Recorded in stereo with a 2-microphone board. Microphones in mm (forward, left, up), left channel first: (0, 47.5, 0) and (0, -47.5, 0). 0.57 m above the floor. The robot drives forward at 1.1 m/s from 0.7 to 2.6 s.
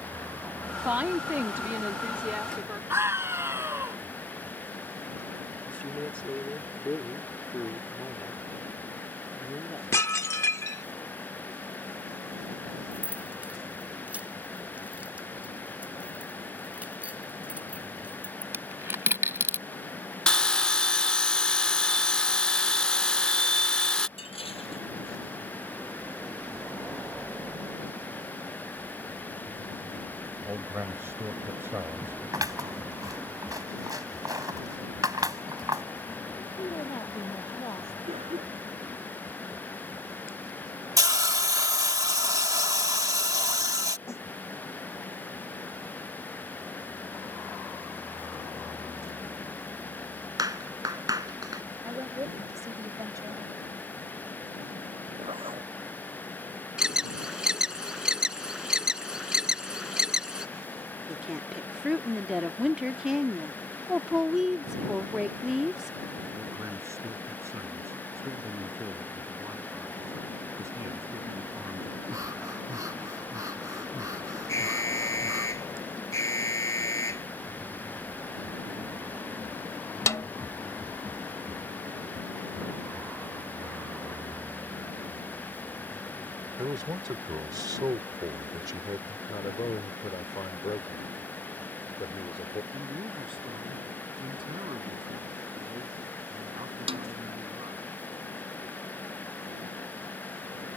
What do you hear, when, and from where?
0.8 s a woman speaking: 15° right (ahead or behind); by 2.8 s 10° right (ahead or behind)
2.9 s a scream: 25° right (ahead or behind)
5.7 s a man speaking: 15° left (ahead or behind)
9.9 s dishes clattering: 30° left (ahead or behind)
12.9 s keys jangling: 15° right (ahead or behind)
18.4 s a dropped coin: 25° right (ahead or behind)
20.3 s a bell: 10° left (ahead or behind)
24.2 s dishes clattering: 80° left
30.4 s a man speaking: 25° right (ahead or behind)
32.3 s scissors: 40° right (ahead or behind)
36.6 s a woman speaking: 45° left (ahead or behind)
38.0 s a cough: 75° right (ahead or behind)
41.0 s a hiss: 35° right (ahead or behind)
44.1 s a snare drum: 25° left (ahead or behind)
50.4 s a clap: 40° right (ahead or behind)
51.9 s a woman speaking: 35° right (ahead or behind)
55.2 s a zipper: 65° right (ahead or behind)
56.8 s an alarm: 10° right (ahead or behind)
61.1 s a woman speaking: 5° right (ahead or behind)
66.3 s a man speaking: 30° right (ahead or behind)
72.1 s breathing: 35° right (ahead or behind)
74.5 s an alarm: 30° left (ahead or behind)
80.1 s a snare drum: 30° left (ahead or behind)
86.6 s a man speaking: 45° right (ahead or behind)
89.3 s a man speaking: 65° left (ahead or behind)
92.7 s a man speaking: 60° right (ahead or behind)
96.9 s a snare drum: 75° right (ahead or behind)